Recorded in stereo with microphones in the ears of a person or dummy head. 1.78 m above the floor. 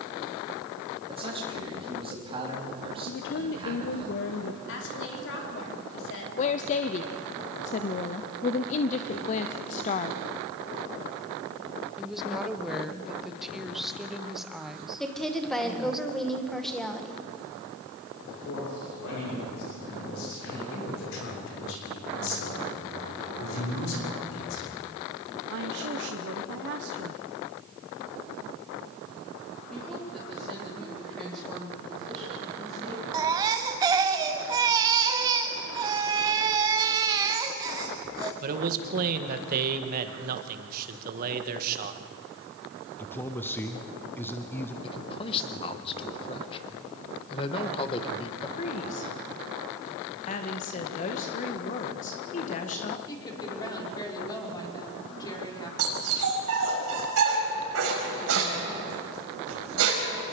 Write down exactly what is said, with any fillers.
Essentially, he was a pattern He person returned to handed England down. wearing the. Ask Lady Throckmorton, he said. Where's Sadie? Said Marilla, with an indifferent glance at the star. He was not aware that the tears stood in his eyes. Dictated by an overweening partiality. Of course, anyone was angry with the trumpet and sigh with the amusement against him. I'm sure she would if I asked her. He hoped that the sentiment would transform suspicion into sympathy. But it was plain that they meant nothing should delay their shot. Diplomacy isn't even... You can punish the mouths to a fraction. And I know how they can be... Freeze. Having said those three words, he dashed off. He could get around fairly well by now, Jerry Hackett.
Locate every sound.
1.1 s a man speaking: 25° right (ahead or behind), 3 m
3.1 s a woman speaking: 55° left (ahead or behind), 1.0 m
4.7 s a woman speaking: 70° left (ahead or behind), 4 m
6.4 s a woman speaking: 40° left (ahead or behind), 0.7 m
12.0 s a woman speaking: centre (ahead or behind), 1.3 m
15.0 s a woman speaking: 5° left (ahead or behind), 1.9 m
18.2 s a man speaking: 85° left, 9 m
20.7 s a man speaking: 75° left (ahead or behind), 6.5 m
25.5 s a woman speaking: 55° right (ahead or behind), 0.9 m
29.7 s a woman speaking: 5° left (ahead or behind), 4 m
33.1 s a baby crying: 20° right (ahead or behind), 1.1 m
38.4 s a man speaking: 50° right (ahead or behind), 1.6 m
43.0 s a man speaking: 10° left (ahead or behind), 0.9 m
44.8 s a man speaking: 30° left (ahead or behind), 1.4 m
48.6 s a woman speaking: 40° left (ahead or behind), 1.8 m
53.1 s a woman speaking: 20° left (ahead or behind), 5 m
55.8 s a dog barking: 75° right (ahead or behind), 5 m